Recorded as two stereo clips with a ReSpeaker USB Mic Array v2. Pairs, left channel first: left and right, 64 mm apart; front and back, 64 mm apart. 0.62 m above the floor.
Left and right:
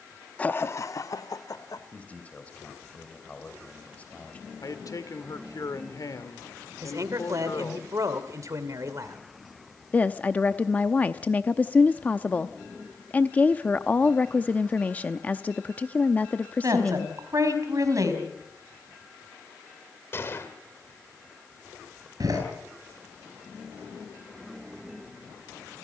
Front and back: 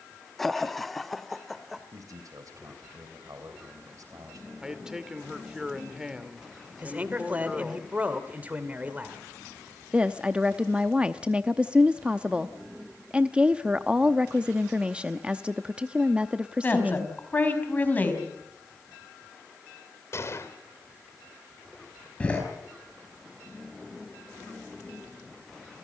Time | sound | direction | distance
0.4 | laughter | 80° left | 0.7 m
1.9 | a man speaking | 155° left | 3 m
4.6 | a man speaking | 100° left | 1.7 m
6.8 | a man speaking | 115° right | 2 m
9.9 | a woman speaking | 125° left | 0.6 m
16.6 | a woman speaking | 60° right | 4.5 m
20.1 | a gunshot | 40° left | 2.5 m
22.2 | a door slam | 70° right | 9 m